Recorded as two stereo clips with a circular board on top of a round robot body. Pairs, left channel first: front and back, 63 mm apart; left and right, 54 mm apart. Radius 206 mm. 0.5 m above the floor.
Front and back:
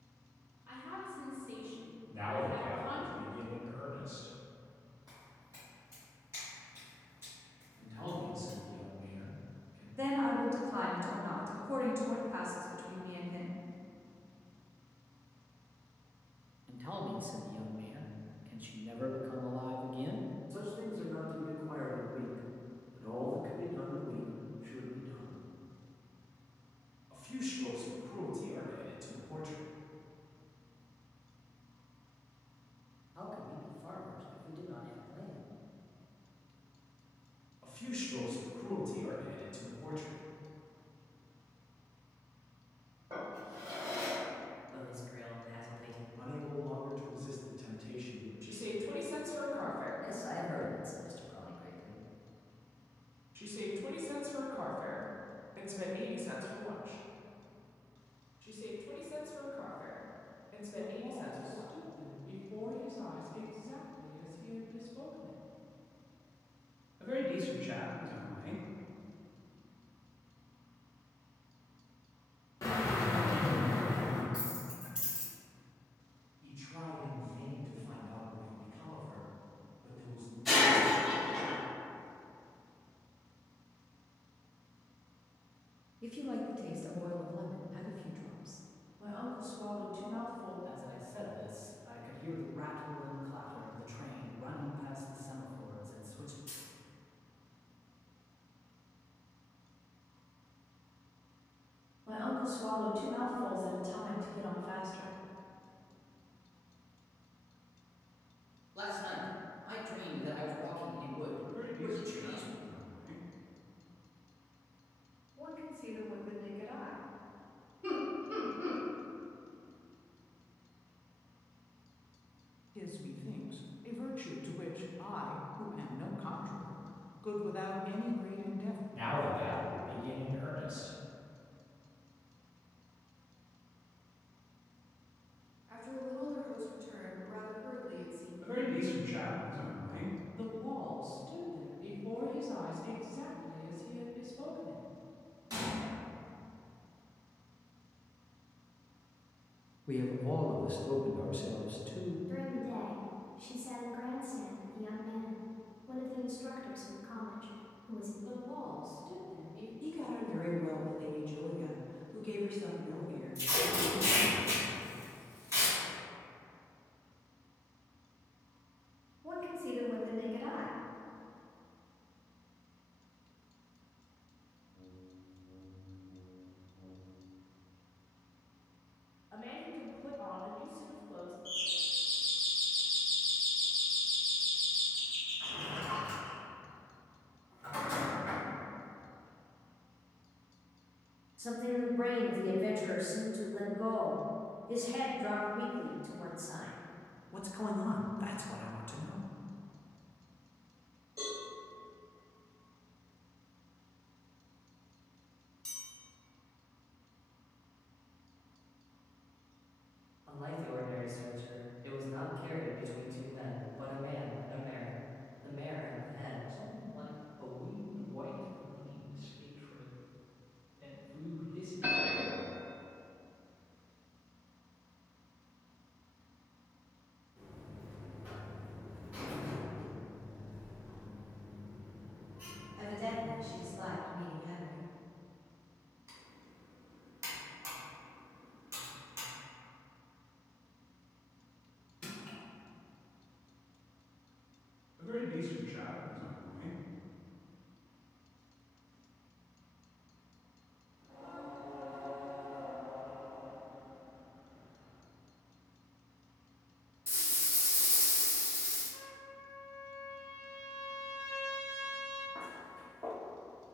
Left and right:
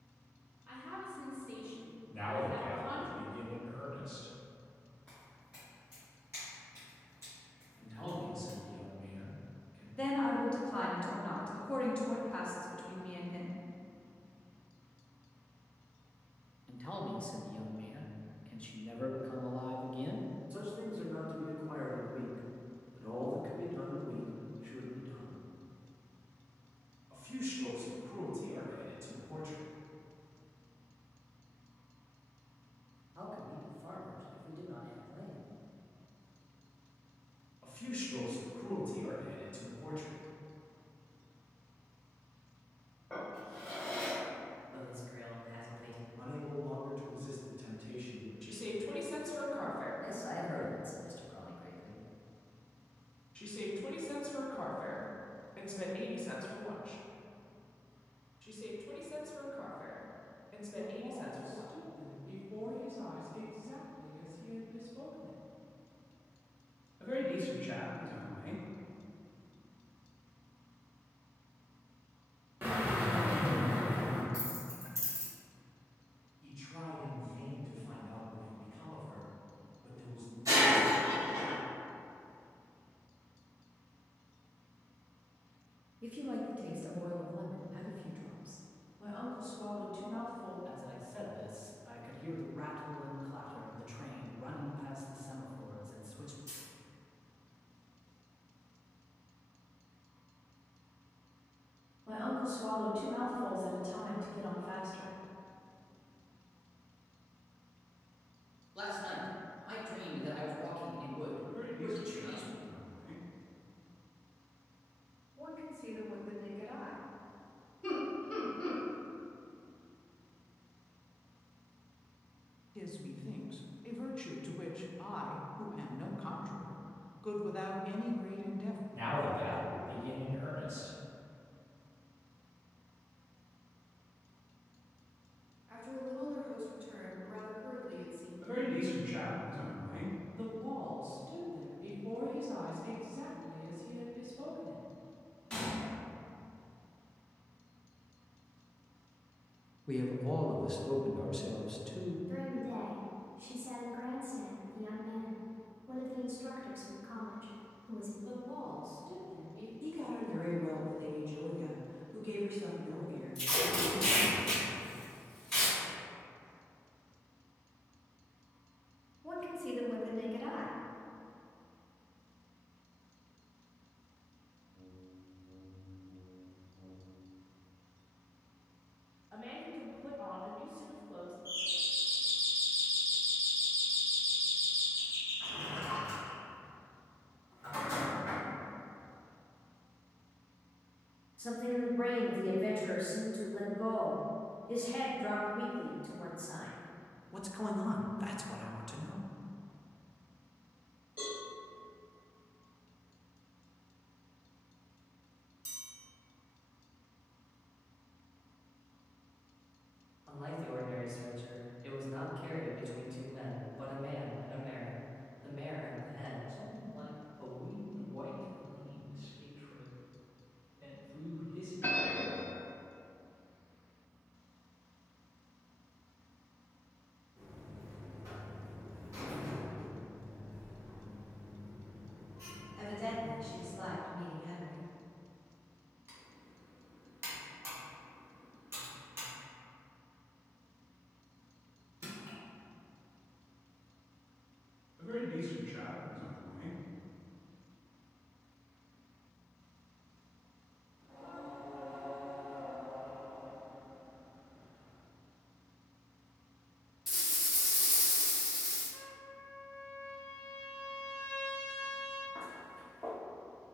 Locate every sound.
0.7 s a woman speaking: 135° right, 1.6 m
2.1 s a man speaking: 170° right, 2.0 m
5.1 s footsteps: 175° left, 0.5 m; by 8.6 s 125° right, 2 m
7.8 s a man speaking: 175° left, 1.3 m
10.0 s a woman speaking: 150° left, 0.8 m
16.7 s a man speaking: 140° left, 0.7 m
20.5 s a man speaking: 145° right, 1.5 m
27.1 s a man speaking: 95° right, 1.6 m
33.1 s a man speaking: 100° right, 1.0 m
37.6 s a man speaking: 60° left, 1.3 m
43.1 s a drawer: 170° left, 1.3 m
44.7 s a man speaking: 105° right, 1.2 m
46.2 s a man speaking: 110° right, 1.2 m
48.4 s a woman speaking: 175° left, 1.1 m
50.0 s a man speaking: 45° left, 0.9 m
53.4 s a woman speaking: 150° left, 0.9 m
58.4 s a woman speaking: 15° left, 0.9 m
60.7 s a woman speaking: 50° right, 1.4 m
67.0 s a man speaking: 125° left, 1.2 m
72.6 s a drill: 35° right, 0.6 m
74.3 s keys jangling: 105° right, 1.1 m
76.4 s a man speaking: straight behind, 1.4 m
80.5 s breaking glass: 90° right, 1.2 m
86.0 s a woman speaking: 115° right, 0.7 m
89.0 s a woman speaking: 165° left, 1.1 m
90.7 s a man speaking: 160° right, 1.0 m
96.5 s a dropped coin: 65° right, 1.8 m
102.1 s a woman speaking: 150° right, 1.9 m
108.8 s a man speaking: 160° right, 1.4 m
111.5 s a man speaking: 165° left, 1.3 m
115.4 s a woman speaking: 115° right, 1.6 m
117.8 s laughter: 165° left, 1.5 m
122.8 s a woman speaking: 30° left, 0.7 m
128.9 s a man speaking: 115° right, 1.8 m
135.7 s a woman speaking: 145° right, 1.1 m
138.4 s a man speaking: 145° right, 1.6 m
140.3 s a woman speaking: 65° right, 1.5 m
145.5 s a gunshot: 165° left, 0.6 m
149.9 s a man speaking: 20° left, 0.7 m
152.3 s a woman speaking: 60° right, 1.3 m
158.2 s a woman speaking: 105° right, 1.8 m
159.8 s a woman speaking: 60° right, 1.6 m
163.3 s tape being pulled: 170° left, 1.8 m
169.2 s a woman speaking: 175° left, 1.1 m
174.6 s a whoosh: 170° right, 1.7 m
179.3 s a woman speaking: 35° right, 1.1 m
181.4 s a doorbell: 80° right, 1.9 m
185.4 s a drawer: 125° right, 0.9 m
191.4 s a woman speaking: 145° left, 1.5 m
197.3 s a man speaking: straight ahead, 0.7 m
201.2 s a cowbell: 150° right, 0.7 m
205.7 s a chime: 75° right, 1.5 m
210.3 s a man speaking: 165° right, 1.3 m
216.5 s a man speaking: 120° right, 1.5 m
221.8 s a bell: 130° left, 0.7 m
227.4 s a buzzer: 120° right, 0.8 m
232.8 s a woman speaking: 170° left, 1.8 m
236.1 s typing on a keyboard: 135° right, 0.5 m
242.0 s crushing: 75° right, 1.5 m
245.0 s a man speaking: 145° right, 2.0 m
251.0 s singing: 175° right, 1.9 m
257.1 s a rattle: 170° right, 1.2 m
258.9 s a trumpet: 40° left, 0.6 m
262.4 s footsteps: 170° right, 1.3 m